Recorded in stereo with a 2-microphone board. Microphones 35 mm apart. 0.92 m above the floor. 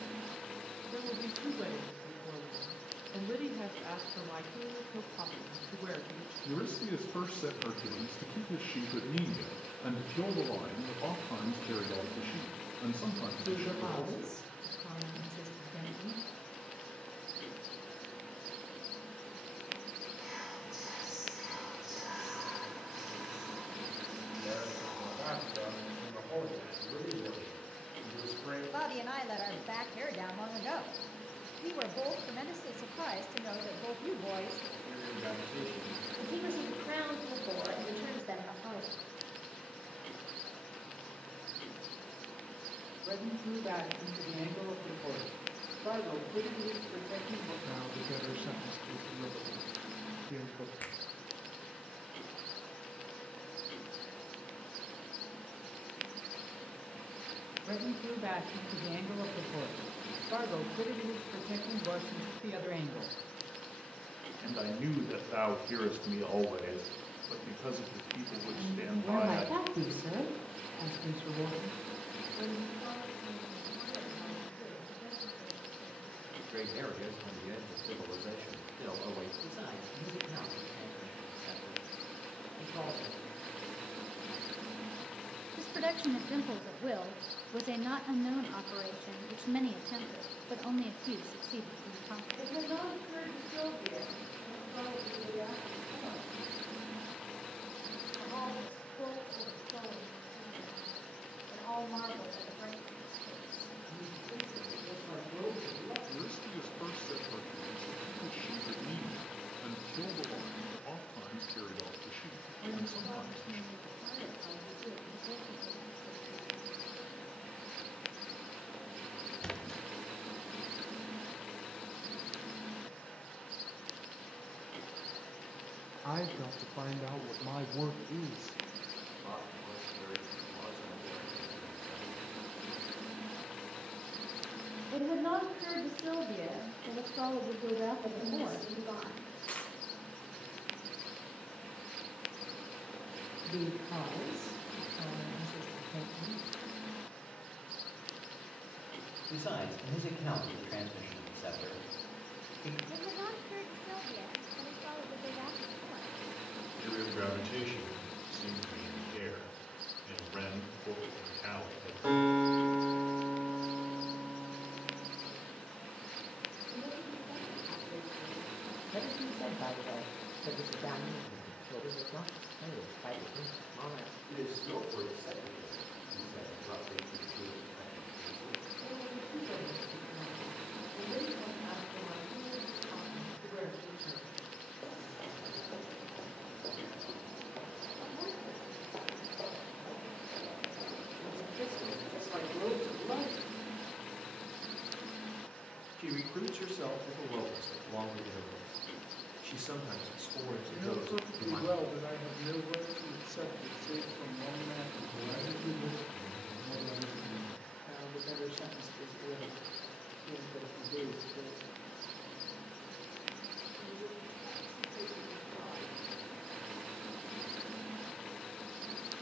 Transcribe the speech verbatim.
There will be two weddings before me, and Liddy has asked for my calico poppy to wear to the chief. Eurystheus first set Hercules to keep his sheep at Media, and to kill the lion that oft times carried off the sheep, and sometimes the sheep also. Priam insisted gently. Bobby and I let our back hair down long ago. We were both tremendously surprised to know that both you boys... The king received a crown from the boar and returns them a pike. Redden flew back into the angle of the court. Philo put it in his protecting book. Now the debtor sentenced is irrevocable. The end book. Redden flew back into the angle of the porch. Fargo quitted his protecting bush and took the other angle. And I knew that thou hearest me always, but because of the people which and stand by... Where might that be, sir? Asked Mister Wharton. When he saw the king inquired how he could prevent himself from... Great areas on the edge of civilization still await besides his account of transmission chapter. He calls it. This production of dimples at will was a not unknown operation which many attempted, but only a few succeeded in accomplishing. It had not occurred to Sylvia, and probably did after the point. The hall was full to overflowing with human eyes, and all marveled at the brightness of his face. These princes just like robes of love. Eurystheus first set Hercules to keep his sheep at Media, and to kill the lion that oft times carried off the sheep, when and sometimes the sheep. I've got to find out what my work is. But Oscar was unaware of his anxiety. It had not occurred to Sylvia that Estralla would go back at the more and be gone. Because, Estralla insisted gently. Besides, in his account of the transmission of the scepter, he... It had not occurred to Sylvia that Estralla would go back at the point. Theory of gravitation seemed to be in the air, and Wren, Hook, and Callie had... And what did he say? asked Lady Julia. Everything he said, by the way, that the Sabanian group of children was not discouraged by the ancient monarch. It is Snowford's secretary, he said abruptly to the two expectant faces. There will be two weddings before me, and Liddy has asked for my calico poppy to wear to the church. These crystals just like robes of light. She recruits herself with the locust at longer intervals. She sometimes scorns you know those perfectly who well that I have no right to accept it save from one man. Glad that you wish to, no that is clear. Now the better sentence is irrevocable. He has but a few days to go. He was a tad supposed to cry.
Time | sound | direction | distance
0.9 | a woman speaking | 30° right (ahead or behind) | 1.2 m
6.5 | a man speaking | 40° left (ahead or behind) | 1.0 m
13.4 | a woman speaking | 25° left (ahead or behind) | 1.4 m
20.2 | whispering | 10° right (ahead or behind) | 2 m
24.3 | a man speaking | 30° right (ahead or behind) | 3 m
28.7 | a woman speaking | 15° left (ahead or behind) | 0.7 m
34.9 | a man speaking | 50° right (ahead or behind) | 1.4 m
36.2 | a woman speaking | 75° right (ahead or behind) | 1.8 m
43.0 | a man speaking | 70° right (ahead or behind) | 2.5 m
47.6 | a man speaking | 40° right (ahead or behind) | 0.9 m
50.8 | a finger snap | 60° left (ahead or behind) | 0.9 m
57.7 | a man speaking | 40° right (ahead or behind) | 1.0 m
64.4 | a man speaking | 40° right (ahead or behind) | 1.1 m
68.5 | a woman speaking | 60° right (ahead or behind) | 1.4 m
72.3 | a woman speaking | 50° left (ahead or behind) | 2 m
76.5 | a man speaking | 60° right (ahead or behind) | 1.2 m
79.4 | a man speaking | 60° right (ahead or behind) | 4 m
85.6 | a woman speaking | 30° right (ahead or behind) | 0.7 m
92.3 | a woman speaking | 60° right (ahead or behind) | 3 m
98.2 | a woman speaking | 65° left (ahead or behind) | 1.4 m
103.9 | a man speaking | 60° right (ahead or behind) | 3.5 m
106.1 | a man speaking | 35° left (ahead or behind) | 0.9 m
112.6 | a woman speaking | 20° right (ahead or behind) | 2 m
119.4 | a splash | 20° left (ahead or behind) | 0.6 m
126.0 | a man speaking | 10° right (ahead or behind) | 0.6 m
129.2 | a man speaking | 20° right (ahead or behind) | 2.5 m
134.9 | a woman speaking | 50° right (ahead or behind) | 1.0 m
138.0 | a woman speaking | 65° right (ahead or behind) | 5.5 m
139.5 | a dropped coin | 45° left (ahead or behind) | 1.2 m
143.4 | a woman speaking | 15° left (ahead or behind) | 1.9 m
149.3 | a man speaking | 70° left (ahead or behind) | 2.5 m
152.9 | a woman speaking | 50° right (ahead or behind) | 0.6 m
156.8 | a man speaking | 15° right (ahead or behind) | 2.5 m
162.0 | a guitar | 60° right (ahead or behind) | 5.5 m
166.7 | a woman speaking | 65° right (ahead or behind) | 4 m
168.9 | a woman speaking | 45° left (ahead or behind) | 0.8 m
174.3 | a man speaking | 55° right (ahead or behind) | 3 m
178.8 | a woman speaking | 60° right (ahead or behind) | 4 m
184.8 | footsteps | 10° left (ahead or behind) | 1.3 m
191.2 | a man speaking | 50° right (ahead or behind) | 3.5 m
196.0 | a man speaking | 30° right (ahead or behind) | 2 m
200.7 | a man speaking | 10° left (ahead or behind) | 1.7 m
205.0 | a man speaking | 70° right (ahead or behind) | 5.5 m
207.8 | a man speaking | 30° right (ahead or behind) | 2 m
213.8 | a woman speaking | 80° right | 1.8 m